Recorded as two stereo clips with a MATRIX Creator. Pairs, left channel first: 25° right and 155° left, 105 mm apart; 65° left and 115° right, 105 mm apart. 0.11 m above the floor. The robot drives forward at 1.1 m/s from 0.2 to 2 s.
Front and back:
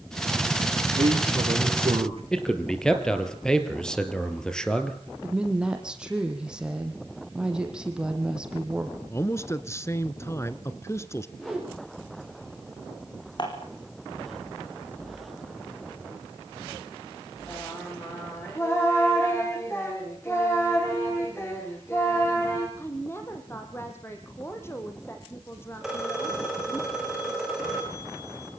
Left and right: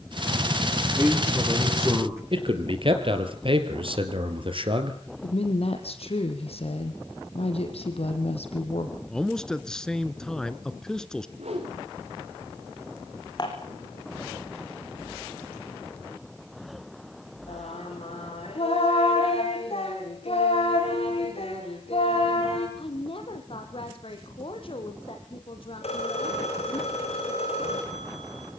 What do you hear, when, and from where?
1.0 s a man speaking: straight behind, 4.5 m
2.3 s a man speaking: 105° right, 3 m
5.2 s a woman speaking: 75° left, 4 m
9.1 s a man speaking: 10° right, 1.1 m
11.4 s a whoosh: 110° right, 6.5 m
13.4 s dishes clattering: 20° left, 4 m
17.5 s singing: 45° left, 9 m
22.8 s a woman speaking: 40° left, 4 m
25.8 s a phone ringing: 70° left, 6.5 m